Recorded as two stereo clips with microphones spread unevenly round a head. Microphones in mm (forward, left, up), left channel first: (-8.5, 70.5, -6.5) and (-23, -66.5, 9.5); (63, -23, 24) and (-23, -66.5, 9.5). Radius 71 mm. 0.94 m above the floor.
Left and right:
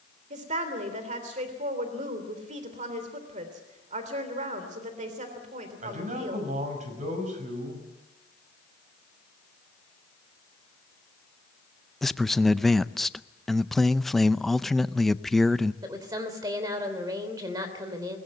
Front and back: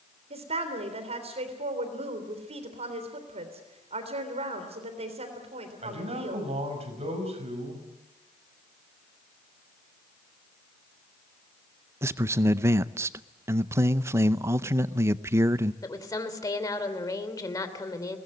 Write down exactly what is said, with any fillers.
His family that had straightforward moved with feet upon his footprints are turned round so that they set the point I upon do the not field. belong to those who. This person advanced, and the playing flame alternately appeared and. But with some staying out on the range and not coming in,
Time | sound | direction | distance
0.3 | a woman speaking | 140° right | 3.5 m
5.8 | a man speaking | 135° right | 5.5 m
12.0 | a man speaking | 165° left | 0.5 m
15.8 | a woman speaking | 30° right | 3 m